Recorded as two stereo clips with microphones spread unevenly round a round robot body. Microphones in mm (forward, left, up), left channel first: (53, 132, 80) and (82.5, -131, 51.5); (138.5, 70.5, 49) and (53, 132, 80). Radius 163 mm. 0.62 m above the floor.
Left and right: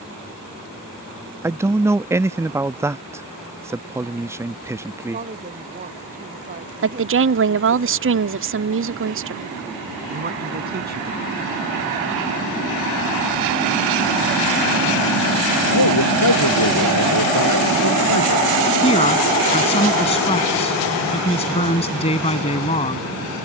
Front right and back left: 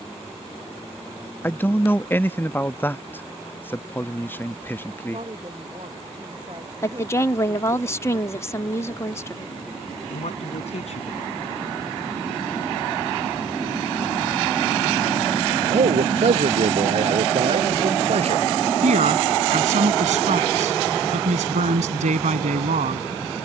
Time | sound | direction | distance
1.4 | a man speaking | 20° right | ?
5.1 | a woman speaking | 150° right | ?
6.8 | a woman speaking | 80° right | ?
10.1 | a man speaking | 30° right | ?
15.7 | a man speaking | 130° left | ?
18.8 | a woman speaking | 165° left | ?